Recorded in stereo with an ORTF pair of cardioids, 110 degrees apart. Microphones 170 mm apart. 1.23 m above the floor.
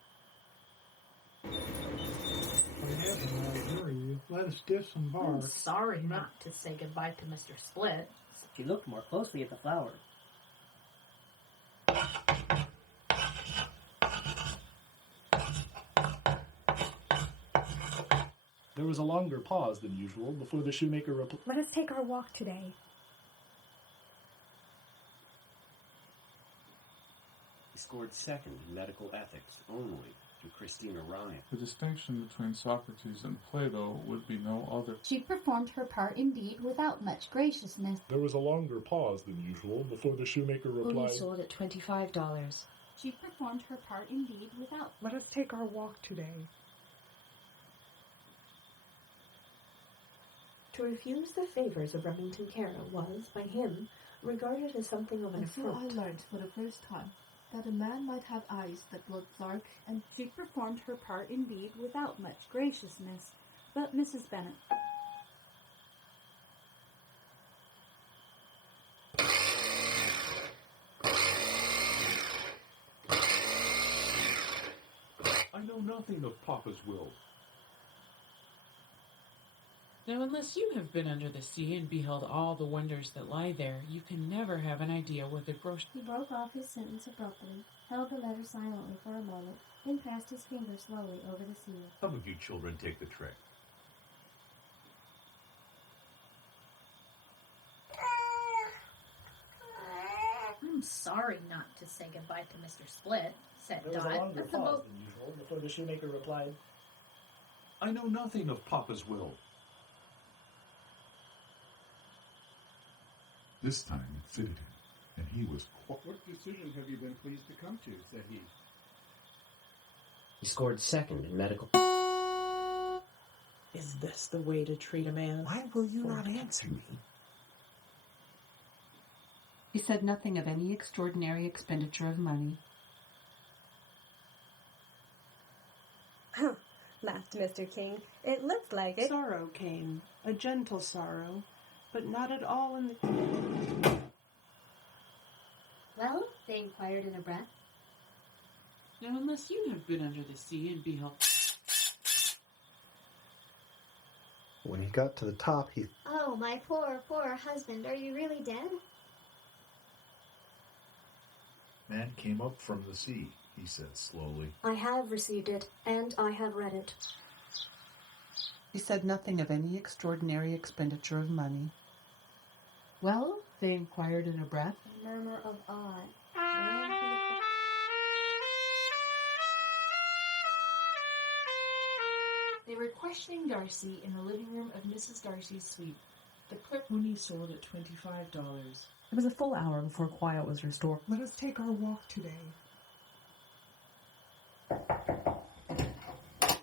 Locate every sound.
1.4 s a squeak: 35° left, 1.2 m
2.8 s a man speaking: 65° left, 1.1 m
5.2 s a woman speaking: 70° left, 1.3 m
8.6 s a man speaking: 35° left, 1.0 m
11.9 s writing: 50° right, 0.6 m
18.8 s a man speaking: straight ahead, 0.7 m
21.5 s a woman speaking: 10° left, 0.6 m
27.7 s a man speaking: 40° left, 1.1 m
31.5 s a man speaking: 30° left, 0.9 m
35.0 s a woman speaking: 20° right, 0.6 m
38.1 s a man speaking: 45° right, 0.6 m
40.8 s a woman speaking: 30° left, 0.8 m
43.0 s a woman speaking: 40° left, 1.2 m
45.0 s a woman speaking: 10° right, 0.5 m
50.7 s a woman speaking: 65° left, 1.2 m
55.4 s a woman speaking: 45° left, 1.5 m
60.1 s a woman speaking: 15° left, 0.5 m
64.7 s a piano: 65° left, 0.6 m
69.1 s a blender: 25° right, 0.5 m
75.5 s a man speaking: 65° left, 0.6 m
80.1 s a woman speaking: 30° left, 0.8 m
85.9 s a woman speaking: 45° left, 1.4 m
92.0 s a man speaking: 65° left, 1.1 m
97.9 s a cat meowing: 60° left, 1.5 m
100.6 s a woman speaking: 70° left, 1.0 m
103.8 s a man speaking: 45° left, 1.4 m
107.8 s a man speaking: 70° left, 1.0 m
113.6 s a man speaking: 45° left, 1.4 m
116.0 s a man speaking: 40° left, 1.6 m
120.4 s a man speaking: 25° left, 0.7 m
121.7 s a guitar: 60° left, 0.9 m
123.7 s a woman speaking: 35° left, 0.6 m
125.4 s a woman speaking: 20° left, 0.7 m
129.7 s a woman speaking: 30° left, 1.0 m
136.3 s a woman speaking: 20° right, 0.5 m
139.0 s a woman speaking: 45° left, 0.6 m
143.0 s a sliding door: 45° left, 0.8 m
146.0 s a woman speaking: 70° left, 1.5 m
149.0 s a woman speaking: 35° left, 1.3 m
151.2 s a drill: 50° left, 0.8 m
154.7 s a man speaking: 25° left, 0.6 m
156.1 s a woman speaking: 40° left, 0.8 m
161.9 s a man speaking: 55° left, 1.0 m
164.6 s a woman speaking: 60° left, 1.2 m
167.0 s a bird: 30° left, 1.1 m
168.7 s a woman speaking: 20° right, 0.6 m
173.0 s a woman speaking: 20° left, 0.8 m
174.8 s a woman speaking: 55° left, 1.4 m
176.3 s a trumpet: 50° left, 0.9 m
182.7 s a woman speaking: 60° left, 1.4 m
186.9 s a woman speaking: 40° left, 1.5 m
189.1 s a woman speaking: 20° left, 0.8 m
191.1 s a woman speaking: 45° left, 1.6 m
194.7 s knocking: 55° left, 1.4 m